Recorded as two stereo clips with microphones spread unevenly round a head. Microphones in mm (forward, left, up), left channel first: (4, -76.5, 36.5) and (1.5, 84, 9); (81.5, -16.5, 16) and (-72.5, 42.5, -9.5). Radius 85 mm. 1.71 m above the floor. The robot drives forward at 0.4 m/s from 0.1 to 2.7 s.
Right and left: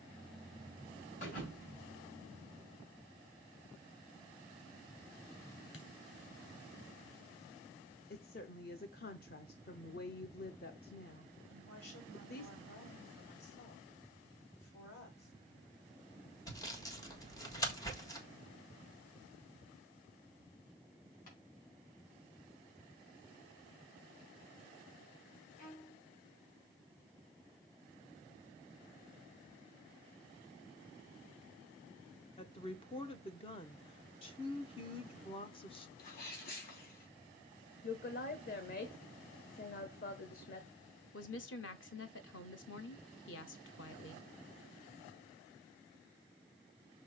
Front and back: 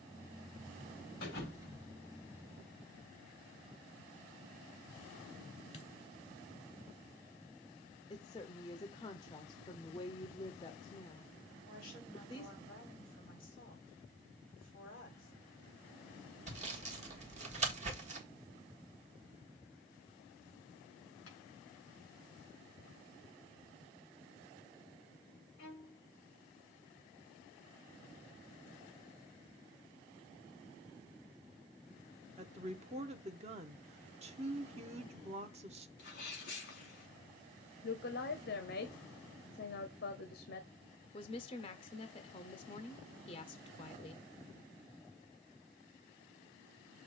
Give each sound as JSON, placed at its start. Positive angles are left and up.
{"t": 1.2, "sound": "a thud", "azimuth_deg": -50, "distance_m": 4.5}
{"t": 5.7, "sound": "a dropped coin", "azimuth_deg": -55, "distance_m": 2.0}
{"t": 8.1, "sound": "a woman speaking", "azimuth_deg": -80, "distance_m": 0.5}
{"t": 11.5, "sound": "a woman speaking", "azimuth_deg": -65, "distance_m": 5.0}
{"t": 16.5, "sound": "sawing", "azimuth_deg": -150, "distance_m": 1.5}
{"t": 21.3, "sound": "tapping", "azimuth_deg": -50, "distance_m": 3.5}
{"t": 25.6, "sound": "a violin", "azimuth_deg": -55, "distance_m": 3.5}
{"t": 32.4, "sound": "a woman speaking", "azimuth_deg": -145, "distance_m": 0.9}
{"t": 36.0, "sound": "a sneeze", "azimuth_deg": -55, "distance_m": 4.0}
{"t": 37.8, "sound": "a woman speaking", "azimuth_deg": -55, "distance_m": 0.8}
{"t": 41.1, "sound": "a woman speaking", "azimuth_deg": -80, "distance_m": 0.7}